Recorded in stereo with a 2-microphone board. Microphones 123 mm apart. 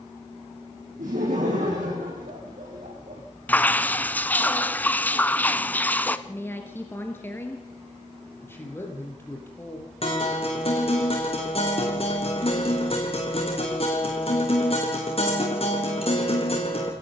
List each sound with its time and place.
1.0 s laughter: 75° right (ahead or behind), 6 m
3.5 s dripping: 15° left (ahead or behind), 0.9 m
6.3 s a woman speaking: 15° left (ahead or behind), 2.0 m
8.4 s a man speaking: 15° left (ahead or behind), 5 m
10.0 s a guitar: 45° left (ahead or behind), 5 m